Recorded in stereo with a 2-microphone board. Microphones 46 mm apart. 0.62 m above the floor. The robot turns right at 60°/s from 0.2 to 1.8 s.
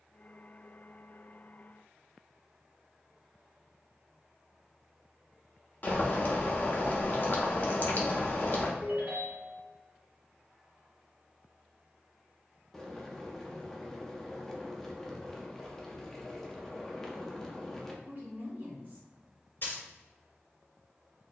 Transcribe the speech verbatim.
forty millions.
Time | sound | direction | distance
5.8 | boiling | 45° left (ahead or behind) | 0.6 m
8.8 | a ringtone | 45° right (ahead or behind) | 1.8 m
12.7 | boiling | 10° left (ahead or behind) | 0.5 m
18.1 | a woman speaking | 40° right (ahead or behind) | 2.0 m
19.6 | a dropped coin | 50° left (ahead or behind) | 1.3 m